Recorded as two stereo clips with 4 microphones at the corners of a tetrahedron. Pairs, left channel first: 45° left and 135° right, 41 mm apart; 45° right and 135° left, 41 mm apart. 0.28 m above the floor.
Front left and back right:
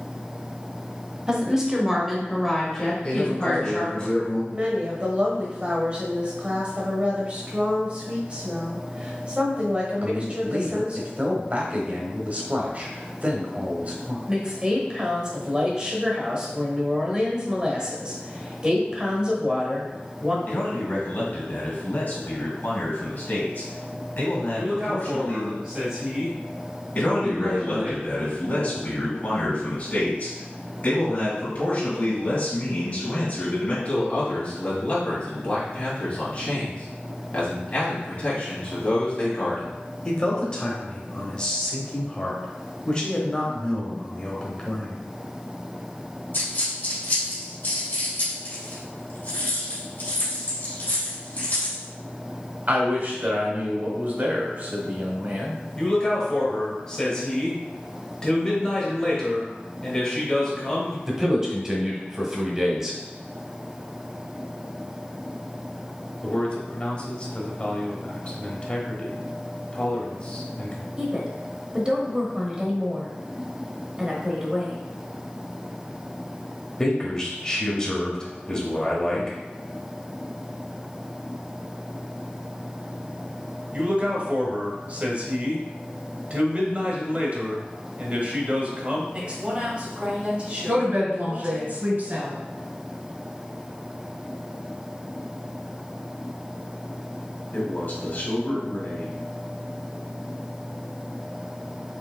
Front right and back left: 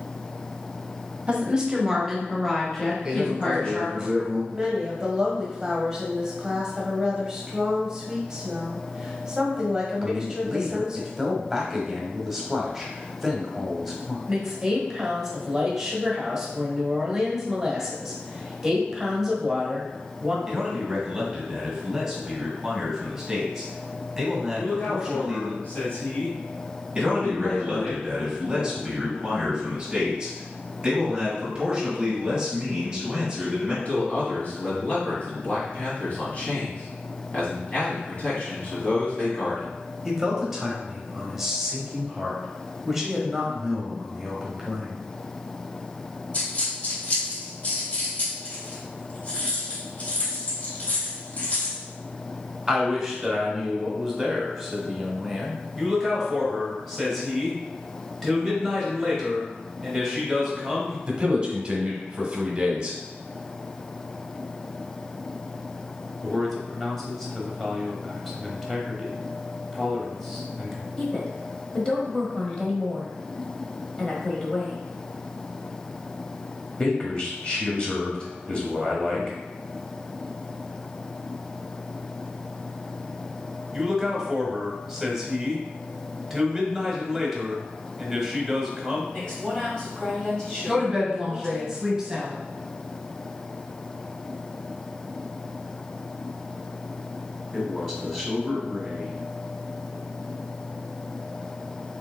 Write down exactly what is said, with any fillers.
Hasn't Mister Marmon arrived yet? He departure. Many of the lovely flowers in this class have a rather strong, sweet smell. Something like a mixture of the sense. It fell back again with a splash. Then all was fine. Mix eight pounds of light sugar house or New Orleans molasses, eight pounds of water, one. It ought to be recollected that if less will be required from the states, they will have proportionally. Says he. It ought to be recollected that if less will be required from the states, they will have proportionately less means to answer the demand. Still others led leopards and black panthers on chains as an added protection to those they guarded. He felt the tightening on his sinking heart, which he had not known on the open plain. I wish that I knew what was there, said the young man. You look out for her, says he, till midnight and later, and if she does come... The pillage continued for three days. The words it pronounces have the value of acts of integrity, tolerance, and... Keep it, but don't work on it anymore. And I put it away. Bakers, she observed, is what I like. You look out for her, says he, till midnight and later, and if she does come... Mix one ounce of granulated sugar. Go to bed, Blanche, and sleep sound. It was the silver gray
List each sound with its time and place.
1.3 s a woman speaking: 170° left, 1.0 m; by 4.0 s 10° right, 1.2 m
3.0 s a man speaking: 75° left, 1.7 m
4.5 s a woman speaking: 165° right, 1.1 m
10.0 s a man speaking: 145° right, 1.1 m
14.3 s a woman speaking: 165° right, 1.2 m
20.5 s a man speaking: 55° left, 2.5 m
24.5 s a man speaking: 75° right, 1.3 m
26.9 s a man speaking: 65° left, 1.9 m
33.9 s a man speaking: 5° right, 2 m
40.0 s a man speaking: 65° left, 0.9 m
46.3 s a dropped coin: 10° left, 2.5 m
52.7 s a man speaking: 135° right, 1.4 m
55.8 s a man speaking: 40° left, 1.6 m
61.1 s a man speaking: 155° left, 1.1 m
66.2 s a man speaking: 40° left, 1.0 m
71.0 s a woman speaking: 90° right, 1.1 m
76.8 s a man speaking: 5° right, 1.2 m
83.7 s a man speaking: 150° right, 1.1 m
89.1 s a woman speaking: 105° right, 1.7 m
90.7 s a woman speaking: 155° right, 1.9 m
97.5 s a man speaking: 40° left, 1.6 m